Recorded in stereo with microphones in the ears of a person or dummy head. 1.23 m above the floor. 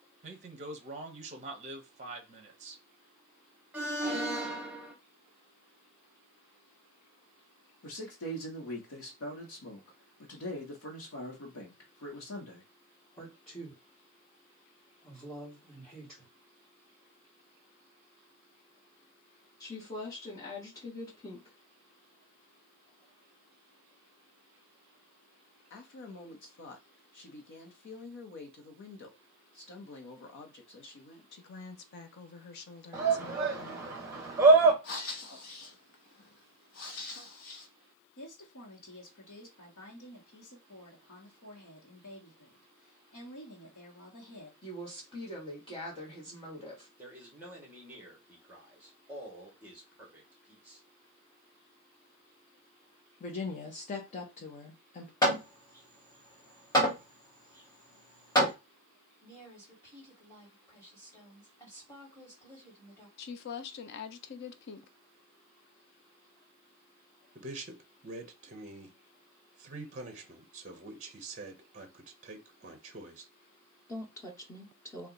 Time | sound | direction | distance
0.2 | a man speaking | 35° right (ahead or behind) | 0.8 m
3.7 | an alarm | 10° right (ahead or behind) | 0.7 m
7.8 | a man speaking | 80° left | 1.0 m
13.2 | a man speaking | 15° left (ahead or behind) | 1.6 m
19.6 | a woman speaking | 20° left (ahead or behind) | 1.2 m
25.7 | a woman speaking | 65° left (ahead or behind) | 0.8 m
31.3 | a woman speaking | 50° left (ahead or behind) | 0.8 m
32.9 | a shout | 15° right (ahead or behind) | 1.5 m
34.8 | breathing | 60° left (ahead or behind) | 0.7 m
38.2 | a woman speaking | 75° left (ahead or behind) | 1.0 m
44.6 | a woman speaking | 25° left (ahead or behind) | 1.5 m
47.0 | a man speaking | 10° right (ahead or behind) | 1.3 m
53.2 | a woman speaking | 40° left (ahead or behind) | 0.6 m
55.2 | hammering | 20° left (ahead or behind) | 1.0 m
59.2 | a woman speaking | 10° left (ahead or behind) | 1.8 m
63.2 | a woman speaking | 60° left (ahead or behind) | 0.6 m
67.3 | a man speaking | 35° right (ahead or behind) | 0.6 m
73.9 | a woman speaking | 15° left (ahead or behind) | 0.6 m